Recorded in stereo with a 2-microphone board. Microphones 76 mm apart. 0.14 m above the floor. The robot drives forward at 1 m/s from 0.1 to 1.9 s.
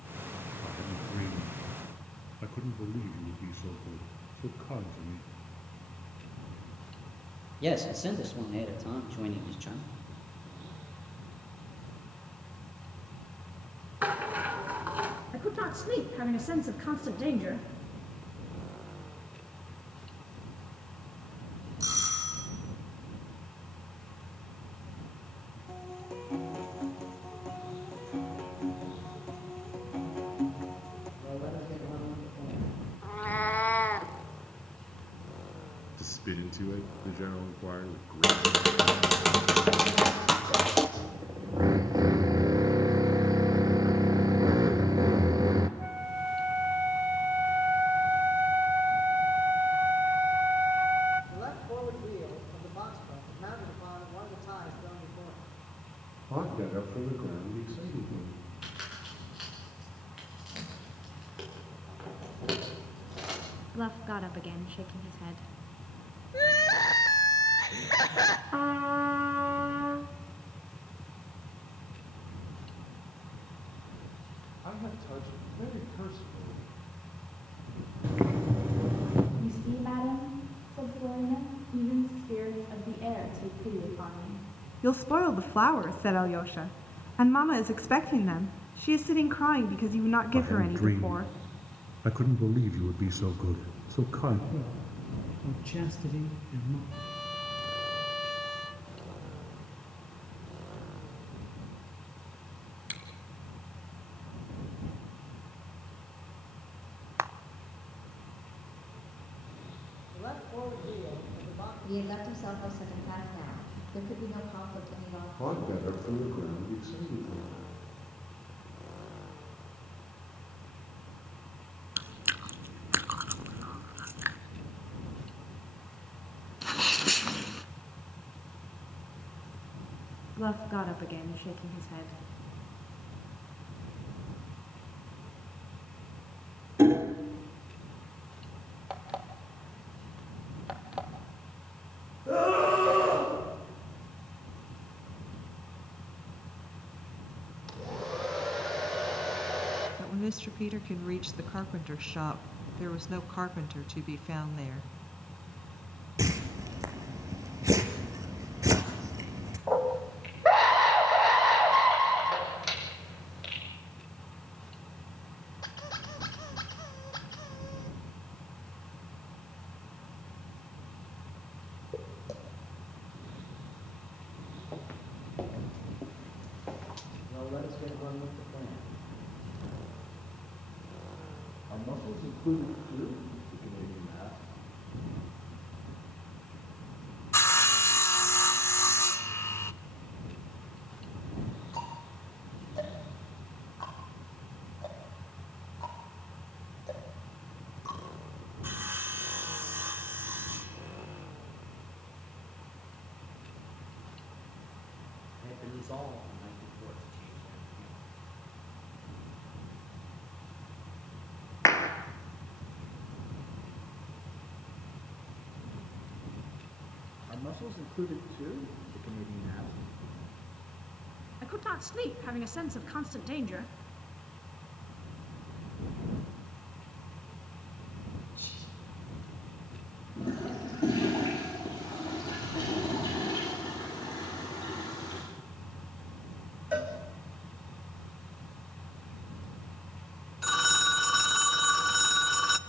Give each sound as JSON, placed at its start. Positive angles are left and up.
{"t": 0.6, "sound": "a man speaking", "side_deg": 45, "distance_m": 1.9}
{"t": 7.6, "sound": "a man speaking", "side_deg": 0, "distance_m": 4.0}
{"t": 14.0, "sound": "a rattle", "side_deg": -20, "distance_m": 1.7}
{"t": 15.3, "sound": "a woman speaking", "side_deg": -10, "distance_m": 2.0}
{"t": 21.8, "sound": "a doorbell", "side_deg": -50, "distance_m": 6.0}
{"t": 25.7, "sound": "a guitar", "side_deg": 10, "distance_m": 4.0}
{"t": 31.2, "sound": "a man speaking", "side_deg": 20, "distance_m": 9.0}
{"t": 33.0, "sound": "a cat meowing", "side_deg": 25, "distance_m": 1.1}
{"t": 36.0, "sound": "a man speaking", "side_deg": 40, "distance_m": 1.7}
{"t": 38.2, "sound": "tapping", "side_deg": 5, "distance_m": 1.8}
{"t": 41.0, "sound": "a drill", "side_deg": -60, "distance_m": 1.3}
{"t": 45.8, "sound": "a flute", "side_deg": -25, "distance_m": 0.6}
{"t": 51.3, "sound": "a man speaking", "side_deg": 55, "distance_m": 7.0}
{"t": 56.3, "sound": "a man speaking", "side_deg": -20, "distance_m": 7.5}
{"t": 58.6, "sound": "a squeak", "side_deg": -5, "distance_m": 6.5}
{"t": 63.7, "sound": "a woman speaking", "side_deg": -15, "distance_m": 1.3}
{"t": 66.3, "sound": "crying", "side_deg": 60, "distance_m": 0.6}
{"t": 68.5, "sound": "a trumpet", "side_deg": -25, "distance_m": 1.5}
{"t": 74.6, "sound": "a man speaking", "side_deg": 70, "distance_m": 5.0}
{"t": 78.0, "sound": "boiling", "side_deg": -25, "distance_m": 3.0}
{"t": 79.4, "sound": "a woman speaking", "side_deg": -10, "distance_m": 8.0}
{"t": 84.8, "sound": "a woman speaking", "side_deg": 30, "distance_m": 1.1}
{"t": 90.3, "sound": "a man speaking", "side_deg": -45, "distance_m": 1.9}
{"t": 94.5, "sound": "a man speaking", "side_deg": 15, "distance_m": 3.0}
{"t": 96.9, "sound": "a violin", "side_deg": 0, "distance_m": 0.6}
{"t": 102.9, "sound": "chewing", "side_deg": -25, "distance_m": 1.9}
{"t": 107.2, "sound": "a camera shutter", "side_deg": -40, "distance_m": 0.5}
{"t": 110.1, "sound": "a man speaking", "side_deg": 35, "distance_m": 5.5}
{"t": 111.8, "sound": "a woman speaking", "side_deg": 70, "distance_m": 6.5}
{"t": 115.4, "sound": "a man speaking", "side_deg": 60, "distance_m": 8.0}
{"t": 122.0, "sound": "chewing", "side_deg": -30, "distance_m": 0.6}
{"t": 126.6, "sound": "a sneeze", "side_deg": 0, "distance_m": 1.2}
{"t": 130.4, "sound": "a woman speaking", "side_deg": 30, "distance_m": 1.8}
{"t": 136.8, "sound": "hammering", "side_deg": -35, "distance_m": 1.6}
{"t": 138.9, "sound": "an alarm clock", "side_deg": -15, "distance_m": 2.0}
{"t": 142.3, "sound": "a scream", "side_deg": 15, "distance_m": 9.5}
{"t": 147.7, "sound": "a hair dryer", "side_deg": 5, "distance_m": 3.5}
{"t": 150.0, "sound": "a woman speaking", "side_deg": -10, "distance_m": 1.0}
{"t": 156.2, "sound": "a whoosh", "side_deg": -45, "distance_m": 1.7}
{"t": 159.7, "sound": "a scream", "side_deg": 0, "distance_m": 7.0}
{"t": 165.6, "sound": "a squeak", "side_deg": 65, "distance_m": 1.7}
{"t": 171.9, "sound": "footsteps", "side_deg": 55, "distance_m": 4.0}
{"t": 177.3, "sound": "a man speaking", "side_deg": 75, "distance_m": 7.0}
{"t": 181.7, "sound": "a man speaking", "side_deg": 65, "distance_m": 6.5}
{"t": 187.3, "sound": "sawing", "side_deg": 40, "distance_m": 0.5}
{"t": 191.7, "sound": "ticking", "side_deg": 70, "distance_m": 6.0}
{"t": 198.6, "sound": "sawing", "side_deg": -30, "distance_m": 1.0}
{"t": 205.4, "sound": "a man speaking", "side_deg": -10, "distance_m": 8.0}
{"t": 211.7, "sound": "a clap", "side_deg": 45, "distance_m": 1.9}
{"t": 217.3, "sound": "a man speaking", "side_deg": -25, "distance_m": 2.5}
{"t": 221.4, "sound": "a woman speaking", "side_deg": -10, "distance_m": 1.2}
{"t": 228.3, "sound": "whispering", "side_deg": 30, "distance_m": 6.0}
{"t": 230.2, "sound": "a toilet flushing", "side_deg": 80, "distance_m": 9.5}
{"t": 236.7, "sound": "a cowbell", "side_deg": -20, "distance_m": 4.0}
{"t": 240.4, "sound": "a phone ringing", "side_deg": 0, "distance_m": 0.7}